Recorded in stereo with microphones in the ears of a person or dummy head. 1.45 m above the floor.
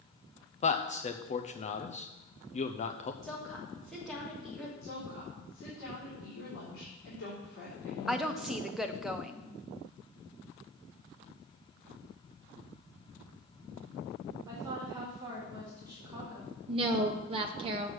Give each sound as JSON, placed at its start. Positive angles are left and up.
{"t": 0.6, "sound": "a man speaking", "side_deg": 35, "distance_m": 0.6}
{"t": 3.2, "sound": "a woman speaking", "side_deg": 10, "distance_m": 2.5}
{"t": 4.8, "sound": "a woman speaking", "side_deg": 70, "distance_m": 3.0}
{"t": 8.1, "sound": "a woman speaking", "side_deg": 0, "distance_m": 0.6}
{"t": 14.5, "sound": "a woman speaking", "side_deg": -15, "distance_m": 1.8}
{"t": 16.7, "sound": "a woman speaking", "side_deg": -35, "distance_m": 0.6}